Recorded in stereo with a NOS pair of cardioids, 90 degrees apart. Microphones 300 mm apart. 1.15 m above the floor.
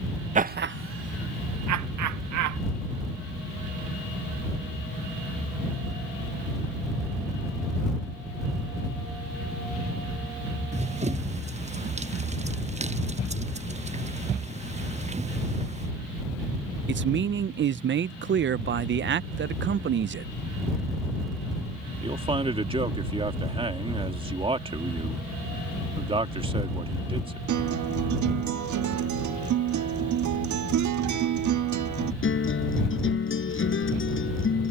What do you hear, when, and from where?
0.3 s laughter: 25° right; by 2.6 s 80° right
10.7 s running footsteps: 20° right
16.9 s a man speaking: 40° right
22.0 s a man speaking: 15° right
27.5 s a guitar: 70° right
32.2 s a guitar: 40° left